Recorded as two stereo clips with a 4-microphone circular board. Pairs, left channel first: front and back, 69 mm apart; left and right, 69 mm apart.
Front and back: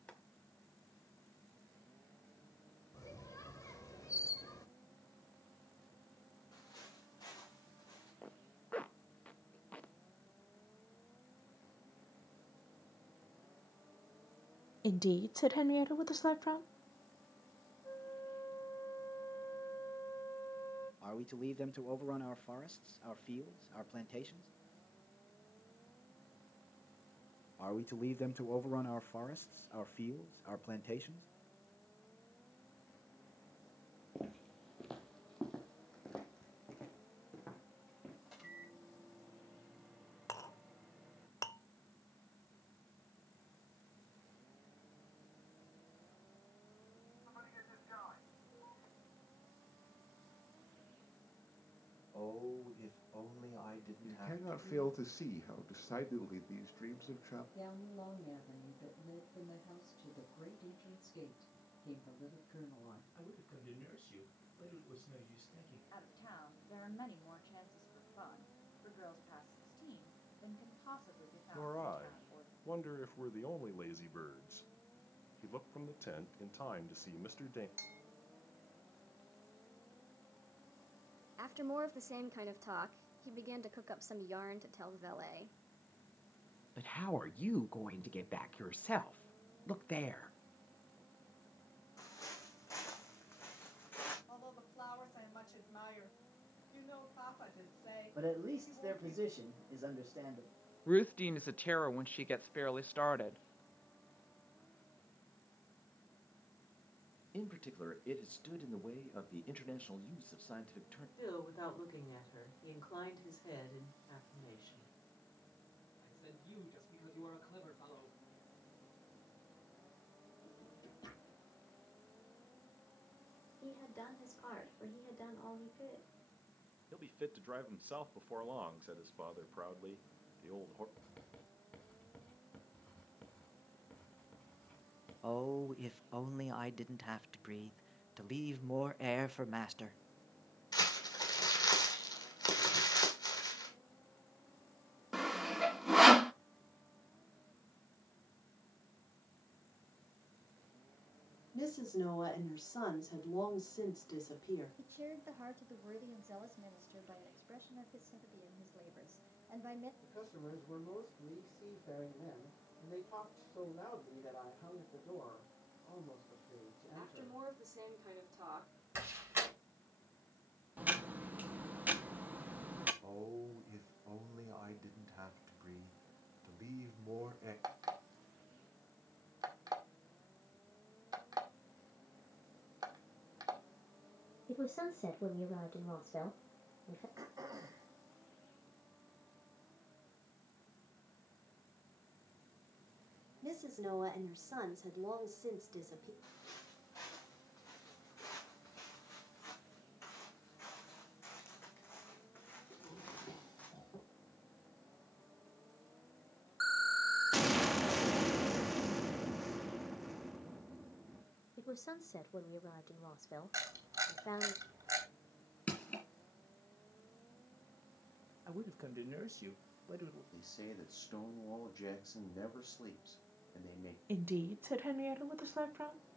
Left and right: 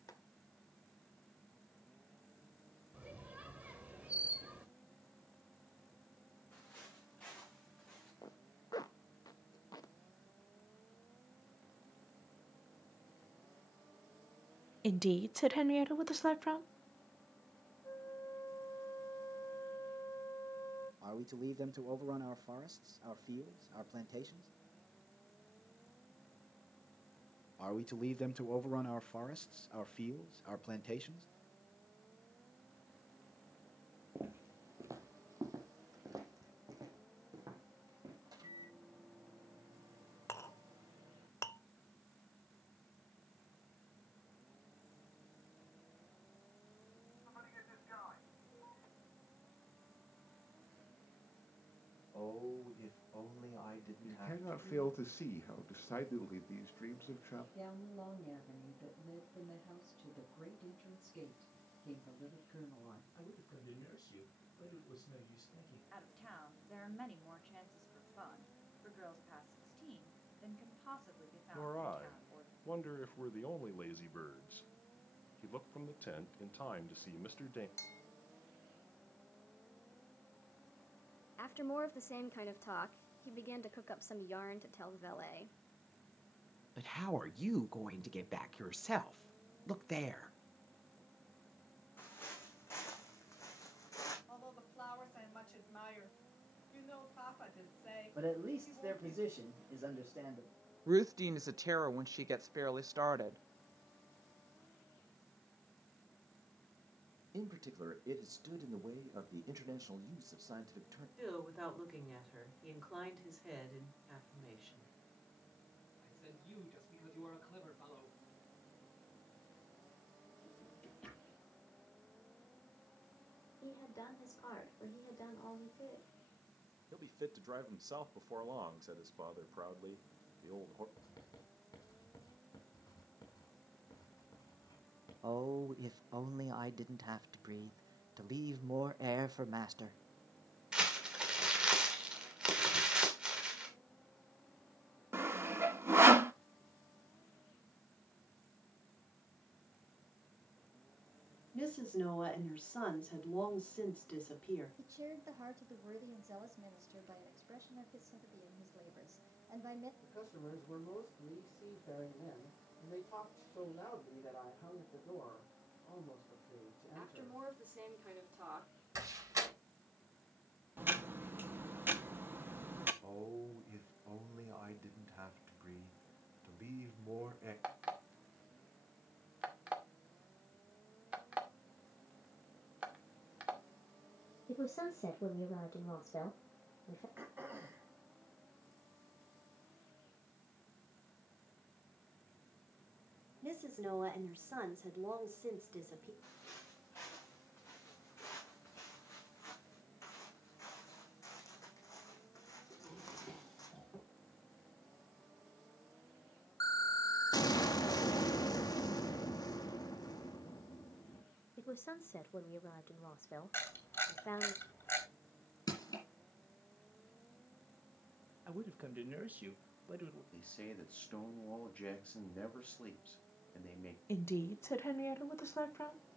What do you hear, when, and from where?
0.1 s boiling: 75° left, 1.6 m
2.9 s a squeak: 25° right, 1.5 m
6.5 s footsteps: 30° left, 7 m; by 8.1 s 10° left, 6 m
8.2 s a zipper: 70° left, 0.6 m
14.8 s a woman speaking: 5° right, 0.6 m
17.8 s a flute: 45° left, 0.8 m
21.0 s a man speaking: 75° right, 0.8 m
27.6 s a man speaking: 25° left, 0.6 m
34.1 s footsteps: 75° right, 1.3 m
38.2 s a microwave: 95° right, 4 m
40.3 s a clink: 45° left, 0.6 m
47.2 s a man speaking: 30° left, 7 m
52.1 s a man speaking: 45° left, 6.5 m
54.0 s a man speaking: 40° left, 1.5 m
57.5 s a woman speaking: 20° left, 6 m
63.1 s a man speaking: 75° left, 4.5 m
65.9 s a woman speaking: 5° left, 3 m
71.5 s a man speaking: 40° left, 0.9 m
77.8 s a bell: 130° left, 1.0 m
81.4 s a woman speaking: 140° left, 0.8 m
86.8 s a woman speaking: 10° left, 0.7 m
92.0 s footsteps: 30° left, 3 m; by 94.2 s 65° left, 3 m
94.3 s a woman speaking: 15° left, 5.5 m
98.2 s a man speaking: 140° right, 2 m
100.9 s a woman speaking: 65° right, 0.6 m
107.3 s a man speaking: 70° right, 1.4 m
111.2 s a woman speaking: straight ahead, 5 m
116.0 s a man speaking: 20° left, 6.5 m
120.4 s a drawer: 20° left, 7 m
123.6 s a woman speaking: 50° left, 5 m
126.9 s a man speaking: 110° right, 1.1 m
131.0 s writing: 70° left, 4 m
135.2 s a man speaking: 90° right, 0.6 m
140.7 s crumpling: 15° right, 3 m
145.1 s sawing: 95° right, 0.7 m
151.5 s a woman speaking: 20° left, 3.5 m
154.8 s a woman speaking: 125° right, 1.9 m
160.0 s a man speaking: 45° left, 5.5 m
166.9 s a woman speaking: 155° right, 4 m
168.9 s a door slam: 125° right, 3.5 m
170.8 s ticking: 130° right, 0.8 m
173.0 s a man speaking: 140° right, 2.5 m
177.6 s an alarm clock: 160° right, 2 m
184.5 s a woman speaking: 55° left, 1.7 m
187.2 s throat clearing: 145° right, 3 m
193.4 s a woman speaking: 145° right, 2.5 m
196.2 s footsteps: 35° left, 7 m; by 203.7 s 70° left, 3 m
202.7 s a drawer: 15° left, 5.5 m
206.6 s an explosion: 90° left, 0.9 m
211.6 s a woman speaking: 35° left, 0.8 m
213.5 s a camera shutter: 145° left, 2.5 m
215.7 s crushing: 70° left, 5.5 m
218.5 s a man speaking: 150° right, 1.2 m
220.3 s a man speaking: 20° left, 2.0 m
224.1 s a woman speaking: 130° left, 1.3 m